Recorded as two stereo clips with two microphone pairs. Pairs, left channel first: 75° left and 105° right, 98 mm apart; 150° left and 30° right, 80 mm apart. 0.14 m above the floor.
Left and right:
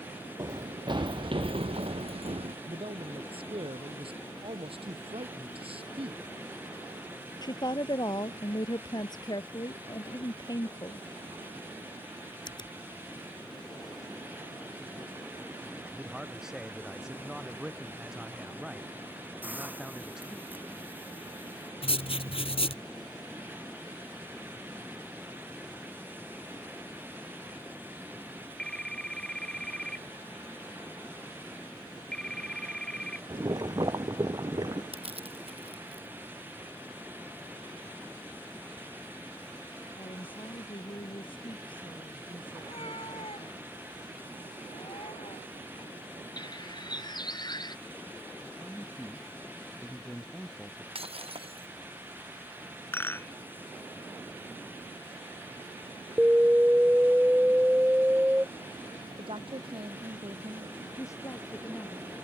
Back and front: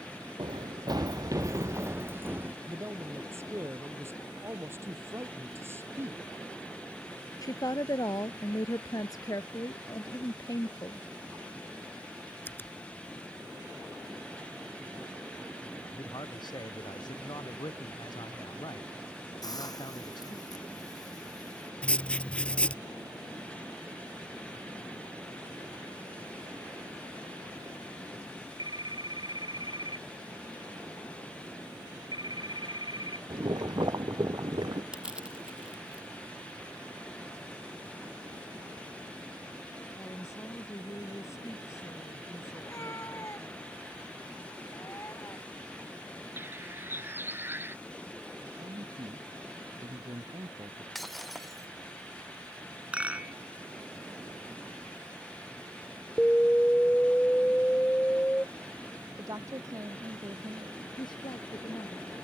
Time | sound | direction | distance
0.4 | running footsteps | 50° right | ?
2.6 | a man speaking | 90° right | ?
7.4 | a woman speaking | 115° left | ?
12.4 | a finger snap | 90° left | ?
15.8 | a man speaking | 175° left | ?
19.4 | a hiss | 175° right | ?
21.8 | writing | 75° left | ?
28.6 | a phone ringing | 5° right | ?
33.3 | boiling | 55° right | ?
34.9 | crushing | 110° right | ?
40.0 | a woman speaking | 100° left | ?
42.6 | a cat meowing | 95° left | ?
46.4 | a bird | 30° left | ?
48.6 | a man speaking | 10° right | ?
51.0 | breaking glass | 120° right | ?
52.9 | a rattle | 30° left | ?
56.2 | an alarm | 155° right | ?
59.2 | a woman speaking | 75° right | ?
61.0 | a woman speaking | 135° left | ?